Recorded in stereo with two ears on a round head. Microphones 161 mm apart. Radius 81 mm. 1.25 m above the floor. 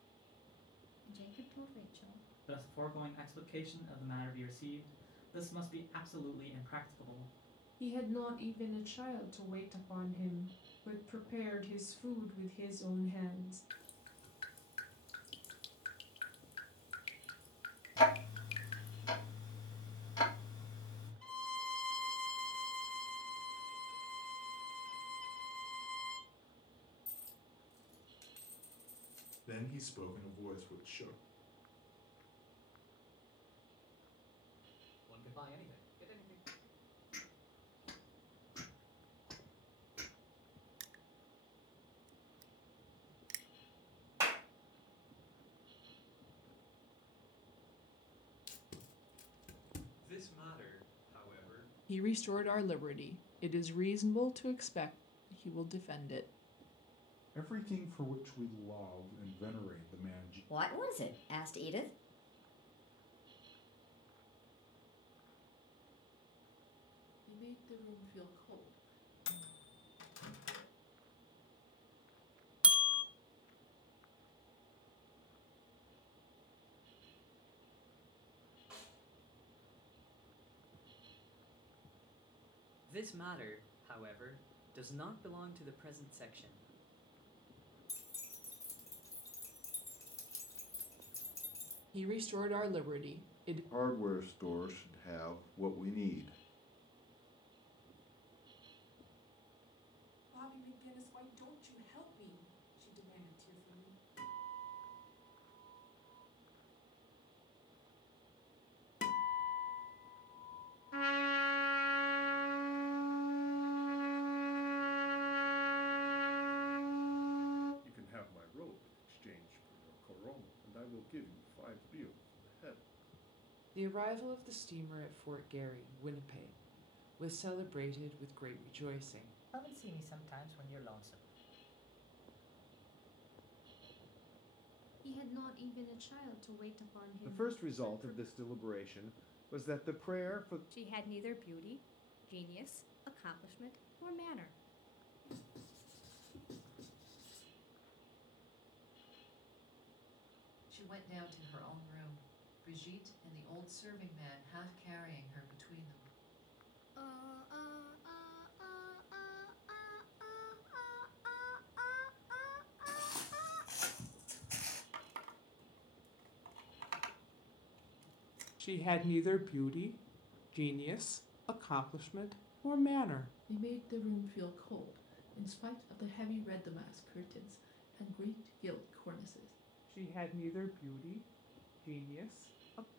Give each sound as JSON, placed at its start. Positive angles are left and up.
{"t": 1.1, "sound": "a woman speaking", "side_deg": 55, "distance_m": 1.7}
{"t": 2.5, "sound": "a man speaking", "side_deg": 50, "distance_m": 2.0}
{"t": 7.8, "sound": "a woman speaking", "side_deg": 15, "distance_m": 1.8}
{"t": 13.7, "sound": "dripping", "side_deg": 30, "distance_m": 1.2}
{"t": 18.0, "sound": "ticking", "side_deg": 20, "distance_m": 1.8}
{"t": 21.2, "sound": "a violin", "side_deg": 5, "distance_m": 0.9}
{"t": 27.1, "sound": "a dropped coin", "side_deg": 15, "distance_m": 2.5}
{"t": 29.5, "sound": "a man speaking", "side_deg": 50, "distance_m": 3.0}
{"t": 35.1, "sound": "a man speaking", "side_deg": 15, "distance_m": 3.5}
{"t": 36.5, "sound": "footsteps", "side_deg": 55, "distance_m": 2.0}
{"t": 40.8, "sound": "crushing", "side_deg": -70, "distance_m": 0.5}
{"t": 44.2, "sound": "a clap", "side_deg": -15, "distance_m": 2.5}
{"t": 48.5, "sound": "tape being pulled", "side_deg": 45, "distance_m": 1.2}
{"t": 50.0, "sound": "a man speaking", "side_deg": 45, "distance_m": 4.0}
{"t": 51.9, "sound": "a woman speaking", "side_deg": 35, "distance_m": 0.7}
{"t": 57.4, "sound": "a man speaking", "side_deg": 10, "distance_m": 1.1}
{"t": 60.5, "sound": "a woman speaking", "side_deg": 30, "distance_m": 1.3}
{"t": 67.3, "sound": "a woman speaking", "side_deg": 65, "distance_m": 2.5}
{"t": 69.3, "sound": "a microwave", "side_deg": 75, "distance_m": 0.8}
{"t": 72.6, "sound": "a bell", "side_deg": -5, "distance_m": 0.8}
{"t": 78.7, "sound": "a snare drum", "side_deg": -5, "distance_m": 4.5}
{"t": 82.9, "sound": "a man speaking", "side_deg": -10, "distance_m": 1.3}
{"t": 87.9, "sound": "keys jangling", "side_deg": 15, "distance_m": 2.0}
{"t": 91.9, "sound": "a woman speaking", "side_deg": -30, "distance_m": 1.0}
{"t": 93.7, "sound": "a man speaking", "side_deg": 15, "distance_m": 1.1}
{"t": 100.3, "sound": "a woman speaking", "side_deg": 65, "distance_m": 5.0}
{"t": 104.2, "sound": "a guitar", "side_deg": 70, "distance_m": 4.0}
{"t": 109.0, "sound": "a guitar", "side_deg": 40, "distance_m": 1.1}
{"t": 110.9, "sound": "a trumpet", "side_deg": 50, "distance_m": 1.5}
{"t": 117.8, "sound": "a man speaking", "side_deg": 15, "distance_m": 1.7}
{"t": 123.8, "sound": "a woman speaking", "side_deg": -30, "distance_m": 0.9}
{"t": 129.5, "sound": "a man speaking", "side_deg": 20, "distance_m": 1.3}
{"t": 135.0, "sound": "a woman speaking", "side_deg": 80, "distance_m": 1.6}
{"t": 137.2, "sound": "a man speaking", "side_deg": 5, "distance_m": 0.5}
{"t": 140.7, "sound": "a woman speaking", "side_deg": 50, "distance_m": 0.6}
{"t": 145.2, "sound": "writing", "side_deg": 60, "distance_m": 3.0}
{"t": 150.7, "sound": "a woman speaking", "side_deg": 70, "distance_m": 4.5}
{"t": 157.0, "sound": "singing", "side_deg": 65, "distance_m": 0.7}
{"t": 162.9, "sound": "footsteps", "side_deg": 25, "distance_m": 2.5}
{"t": 164.9, "sound": "a running tap", "side_deg": -50, "distance_m": 1.1}
{"t": 168.6, "sound": "a woman speaking", "side_deg": 25, "distance_m": 0.7}
{"t": 173.5, "sound": "a woman speaking", "side_deg": 60, "distance_m": 1.1}
{"t": 179.9, "sound": "a woman speaking", "side_deg": 10, "distance_m": 0.6}